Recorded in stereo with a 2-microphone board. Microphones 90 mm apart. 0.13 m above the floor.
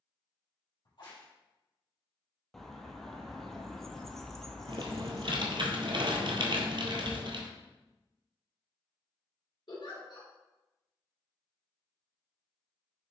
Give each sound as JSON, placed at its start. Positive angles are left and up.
{"t": 0.8, "sound": "a crack", "side_deg": 50, "distance_m": 3.0}
{"t": 2.5, "sound": "a bird", "side_deg": 5, "distance_m": 0.9}
{"t": 4.7, "sound": "typing on a keyboard", "side_deg": -65, "distance_m": 1.1}
{"t": 9.7, "sound": "a giggle", "side_deg": 55, "distance_m": 2.5}